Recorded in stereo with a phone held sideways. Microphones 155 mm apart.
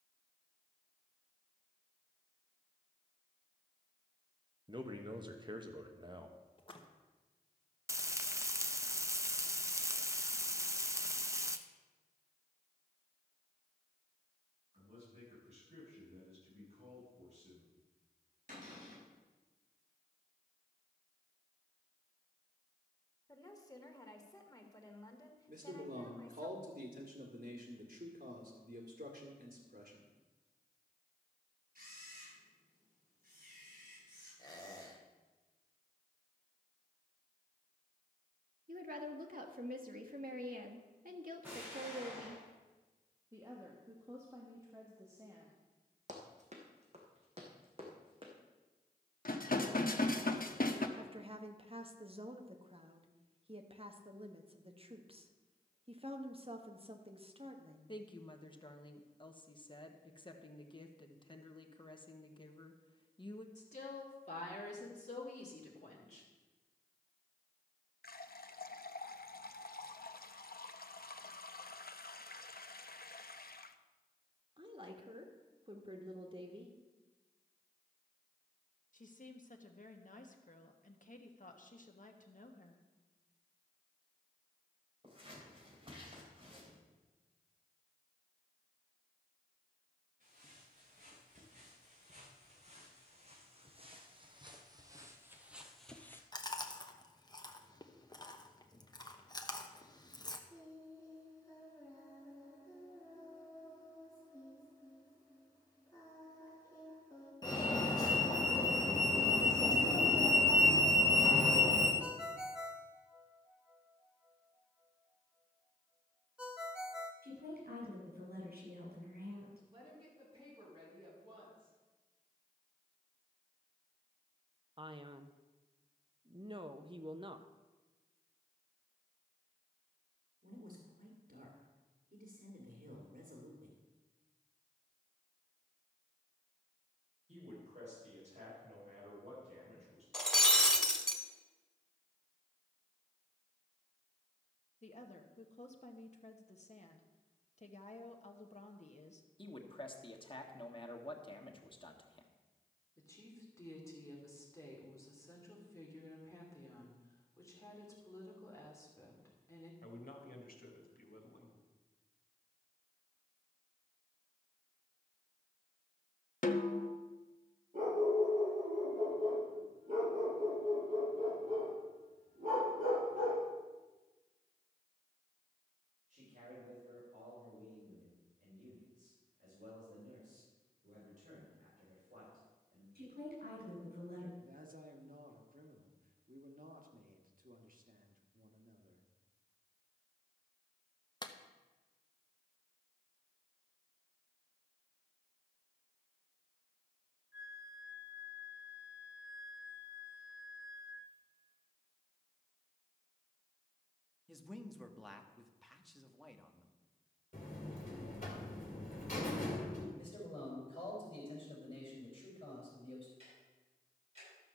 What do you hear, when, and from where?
4.7 s a man speaking: 30° right (ahead or behind), 1.0 m
6.6 s a splash: 35° left (ahead or behind), 1.1 m
7.9 s frying: 20° right (ahead or behind), 0.6 m
14.7 s a man speaking: 45° right (ahead or behind), 7 m
18.5 s a cupboard door: 55° right (ahead or behind), 6 m
23.3 s a woman speaking: 25° left (ahead or behind), 1.6 m
25.5 s a man speaking: 80° right, 1.7 m
31.8 s a camera shutter: 60° right (ahead or behind), 5.5 m
34.4 s a squeak: 25° left (ahead or behind), 2.5 m
38.7 s a woman speaking: 65° right (ahead or behind), 1.4 m
41.4 s an explosion: 10° right (ahead or behind), 4 m
43.3 s a woman speaking: 20° right (ahead or behind), 1.3 m
46.1 s running footsteps: 50° right (ahead or behind), 2 m; by 48.3 s 35° right (ahead or behind), 3 m
49.2 s dishes clattering: 65° left (ahead or behind), 1.0 m
51.0 s a woman speaking: 40° right (ahead or behind), 1.2 m
57.9 s a woman speaking: 30° left (ahead or behind), 1.1 m
63.5 s a woman speaking: 50° left (ahead or behind), 2.0 m
68.0 s a running tap: 75° left (ahead or behind), 0.6 m
74.6 s a woman speaking: 35° right (ahead or behind), 1.1 m
78.9 s a woman speaking: 55° left (ahead or behind), 1.3 m
85.0 s scissors: 35° right (ahead or behind), 3 m
90.2 s footsteps: 50° right (ahead or behind), 4.5 m; by 96.2 s 15° left (ahead or behind), 1.1 m
96.3 s chewing: 25° left (ahead or behind), 0.9 m
100.5 s singing: 20° left (ahead or behind), 4 m
107.4 s a fire alarm: 25° left (ahead or behind), 2.5 m
112.0 s a ringtone: 5° right (ahead or behind), 1.0 m
117.2 s a woman speaking: 80° right, 6.5 m
119.7 s a woman speaking: 30° right (ahead or behind), 6.5 m
124.8 s a man speaking: 35° right (ahead or behind), 0.5 m
130.4 s a man speaking: 80° right, 2.0 m
137.3 s a man speaking: 45° right (ahead or behind), 4 m
140.1 s breaking glass: 5° left (ahead or behind), 1.4 m
144.8 s a woman speaking: 45° left (ahead or behind), 0.9 m
149.4 s a man speaking: 35° left (ahead or behind), 1.4 m
153.0 s a woman speaking: 20° left (ahead or behind), 3 m
159.8 s a man speaking: 65° left (ahead or behind), 2 m
166.4 s a snare drum: 55° left (ahead or behind), 0.8 m
167.7 s a dog barking: 50° right (ahead or behind), 6.5 m
176.1 s a man speaking: 55° right (ahead or behind), 4 m
182.9 s a woman speaking: 75° right (ahead or behind), 6.5 m
184.4 s a man speaking: 65° right (ahead or behind), 1.4 m
191.2 s a clap: 25° left (ahead or behind), 0.8 m
197.3 s a flute: 10° right (ahead or behind), 4.5 m
204.3 s a man speaking: centre (ahead or behind), 1.1 m
207.3 s a buzzer: 55° left (ahead or behind), 3 m
210.0 s a man speaking: 35° left (ahead or behind), 4.5 m
213.2 s ticking: 40° right (ahead or behind), 6.5 m